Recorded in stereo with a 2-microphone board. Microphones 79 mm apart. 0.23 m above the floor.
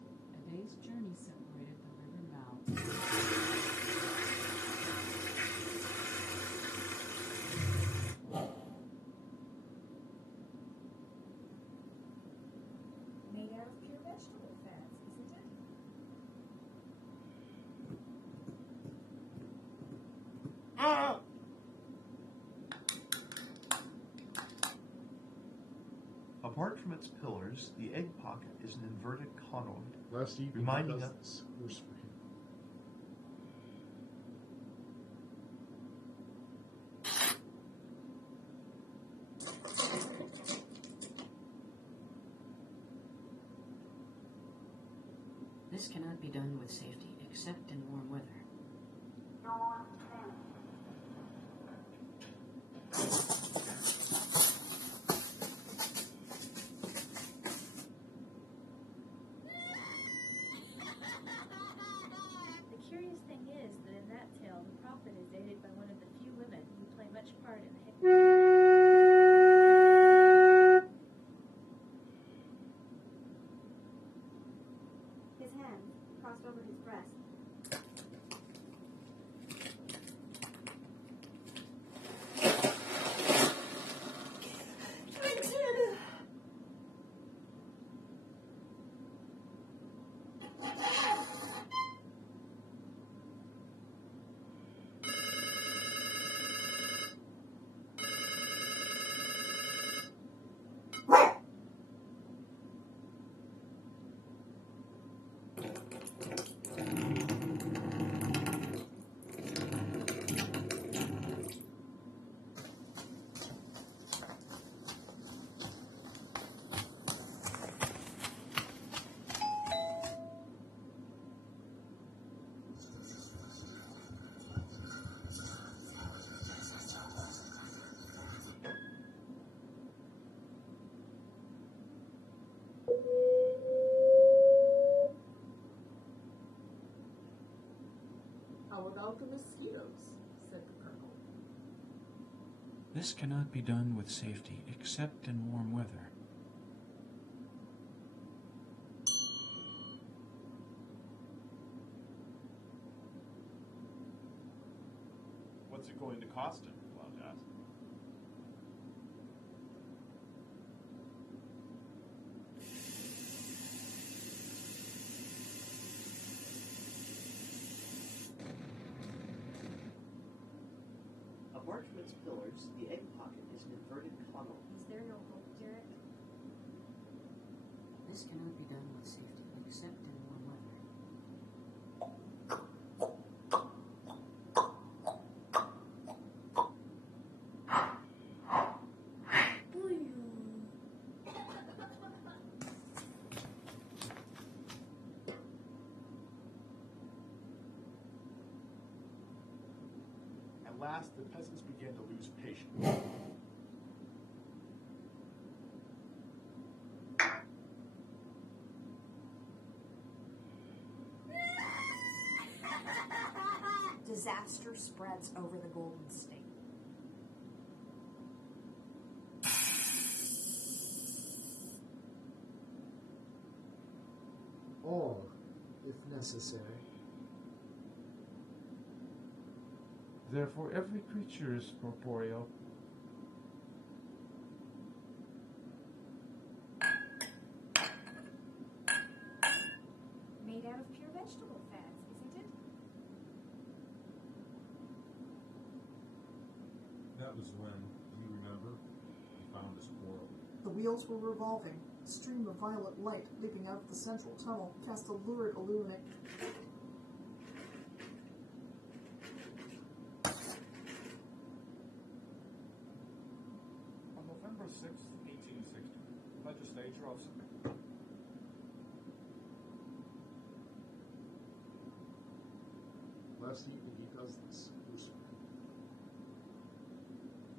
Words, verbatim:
A day's journey separated the river mouths. Made out of pure vegetable fats, isn't it? Ah! Apart from its pillars, the egg pocket is an inverted conoid, Last reminding us. Worse for him. This cannot be done with safety, except in warm weather. The curious thing is that in that tale, the prophet is aided by one of the few women who play much part in the hikmah. His hand crossed over his breast. How about the mosquitoes? Said the colonel. This cannot be done with safety, except in warm weather. What's it going to cost him? Blount asked. Apart from its pillars, the egg pocket is an inverted conoid. Is there no hope, Derek? This cannot be done with safety, except in warm weather. At last, the peasants began to lose patience. Disaster spreads over the Golden State. All, if necessary. Therefore, every creature is corporeal. Made out of pure vegetable fats, isn't it? That was when, do you remember, we found a squirrel. The wheels were revolving. A stream of violet light leaping out of the central tunnel cast a lurid illumination. November sixth, eighteen sixty, Legislature of Submit. Last evening he does this.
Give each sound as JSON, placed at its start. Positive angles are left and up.
{"t": 0.3, "sound": "a woman speaking", "side_deg": 30, "distance_m": 1.6}
{"t": 2.7, "sound": "a toilet flushing", "side_deg": 30, "distance_m": 2.5}
{"t": 8.2, "sound": "a whoosh", "side_deg": 15, "distance_m": 2.5}
{"t": 13.2, "sound": "a woman speaking", "side_deg": 40, "distance_m": 4.5}
{"t": 17.8, "sound": "tapping", "side_deg": -30, "distance_m": 3.0}
{"t": 20.8, "sound": "a scream", "side_deg": 20, "distance_m": 1.4}
{"t": 22.7, "sound": "crushing", "side_deg": -70, "distance_m": 0.7}
{"t": 26.4, "sound": "a man speaking", "side_deg": 25, "distance_m": 1.4}
{"t": 30.1, "sound": "a man speaking", "side_deg": -5, "distance_m": 3.0}
{"t": 37.0, "sound": "tearing paper", "side_deg": 20, "distance_m": 0.7}
{"t": 39.4, "sound": "a rattle", "side_deg": -65, "distance_m": 2.5}
{"t": 45.7, "sound": "a man speaking", "side_deg": 20, "distance_m": 1.9}
{"t": 49.4, "sound": "a sliding door", "side_deg": 20, "distance_m": 0.6}
{"t": 52.9, "sound": "running footsteps", "side_deg": 55, "distance_m": 0.9}
{"t": 59.4, "sound": "crying", "side_deg": 85, "distance_m": 0.6}
{"t": 62.7, "sound": "a woman speaking", "side_deg": 5, "distance_m": 3.0}
{"t": 68.0, "sound": "a flute", "side_deg": -25, "distance_m": 0.7}
{"t": 75.4, "sound": "a woman speaking", "side_deg": -30, "distance_m": 4.5}
{"t": 77.6, "sound": "a crack", "side_deg": -25, "distance_m": 3.5}
{"t": 84.4, "sound": "a sneeze", "side_deg": -25, "distance_m": 4.5}
{"t": 90.4, "sound": "a bird", "side_deg": -75, "distance_m": 2.5}
{"t": 91.7, "sound": "a violin", "side_deg": -5, "distance_m": 1.1}
{"t": 95.0, "sound": "a ringtone", "side_deg": -20, "distance_m": 2.5}
{"t": 101.1, "sound": "a dog barking", "side_deg": -50, "distance_m": 4.0}
{"t": 105.6, "sound": "dripping", "side_deg": 10, "distance_m": 2.0}
{"t": 112.6, "sound": "running footsteps", "side_deg": -55, "distance_m": 4.0}
{"t": 119.4, "sound": "a doorbell", "side_deg": -25, "distance_m": 1.5}
{"t": 122.8, "sound": "whispering", "side_deg": -60, "distance_m": 3.0}
{"t": 128.6, "sound": "a piano", "side_deg": -15, "distance_m": 4.5}
{"t": 132.9, "sound": "an alarm", "side_deg": 25, "distance_m": 2.5}
{"t": 138.7, "sound": "a woman speaking", "side_deg": -65, "distance_m": 2.5}
{"t": 142.9, "sound": "a man speaking", "side_deg": 0, "distance_m": 1.0}
{"t": 149.1, "sound": "a bell", "side_deg": -60, "distance_m": 0.8}
{"t": 155.7, "sound": "a man speaking", "side_deg": -10, "distance_m": 1.4}
{"t": 162.6, "sound": "a running tap", "side_deg": 15, "distance_m": 3.5}
{"t": 168.4, "sound": "an explosion", "side_deg": 10, "distance_m": 1.0}
{"t": 171.5, "sound": "a man speaking", "side_deg": -30, "distance_m": 5.0}
{"t": 174.7, "sound": "a woman speaking", "side_deg": -20, "distance_m": 3.5}
{"t": 178.1, "sound": "a man speaking", "side_deg": 50, "distance_m": 1.9}
{"t": 182.0, "sound": "ticking", "side_deg": -15, "distance_m": 3.0}
{"t": 187.7, "sound": "a whoosh", "side_deg": 25, "distance_m": 1.4}
{"t": 189.7, "sound": "a child speaking", "side_deg": -5, "distance_m": 3.0}
{"t": 191.2, "sound": "a cough", "side_deg": -25, "distance_m": 5.5}
{"t": 192.6, "sound": "running footsteps", "side_deg": 55, "distance_m": 0.9}
{"t": 195.3, "sound": "a snare drum", "side_deg": -80, "distance_m": 1.6}
{"t": 200.7, "sound": "a man speaking", "side_deg": 5, "distance_m": 1.7}
{"t": 202.7, "sound": "a whoosh", "side_deg": -5, "distance_m": 3.0}
{"t": 207.2, "sound": "a clap", "side_deg": 15, "distance_m": 3.0}
{"t": 211.3, "sound": "crying", "side_deg": -30, "distance_m": 4.5}
{"t": 214.1, "sound": "a woman speaking", "side_deg": 30, "distance_m": 1.7}
{"t": 219.4, "sound": "a hiss", "side_deg": 25, "distance_m": 0.8}
{"t": 224.8, "sound": "a man speaking", "side_deg": -55, "distance_m": 1.9}
{"t": 230.3, "sound": "a man speaking", "side_deg": -5, "distance_m": 1.0}
{"t": 236.8, "sound": "a clink", "side_deg": -25, "distance_m": 0.6}
{"t": 240.4, "sound": "a woman speaking", "side_deg": -5, "distance_m": 2.5}
{"t": 247.2, "sound": "a man speaking", "side_deg": 50, "distance_m": 3.0}
{"t": 250.6, "sound": "a woman speaking", "side_deg": -55, "distance_m": 2.5}
{"t": 256.1, "sound": "cutlery clinking", "side_deg": -15, "distance_m": 2.5}
{"t": 260.2, "sound": "writing", "side_deg": -70, "distance_m": 4.0}
{"t": 264.2, "sound": "a man speaking", "side_deg": -25, "distance_m": 1.6}
{"t": 267.4, "sound": "a cupboard door", "side_deg": -35, "distance_m": 2.5}
{"t": 273.4, "sound": "a man speaking", "side_deg": 60, "distance_m": 1.8}